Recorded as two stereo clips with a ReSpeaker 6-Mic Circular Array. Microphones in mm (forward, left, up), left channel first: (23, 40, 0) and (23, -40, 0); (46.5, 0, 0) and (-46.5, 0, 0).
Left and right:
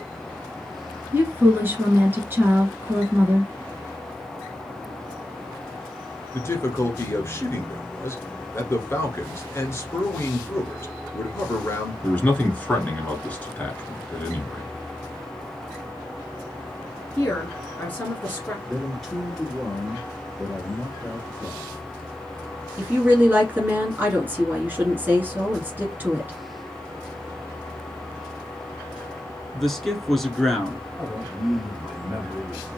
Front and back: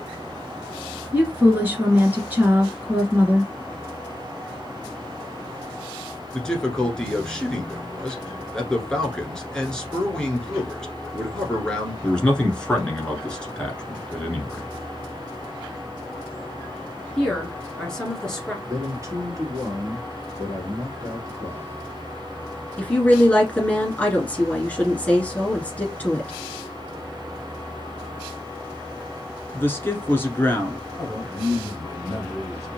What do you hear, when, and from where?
1.1 s a woman speaking: 125° right, 1.4 m
6.3 s a man speaking: 75° left, 1.2 m
12.0 s a man speaking: 55° left, 1.1 m
17.2 s a woman speaking: 70° left, 1.1 m
18.7 s a man speaking: 175° left, 1.9 m
22.8 s a woman speaking: 55° right, 1.3 m
29.5 s a man speaking: 5° left, 1.1 m
31.0 s a man speaking: 20° right, 1.5 m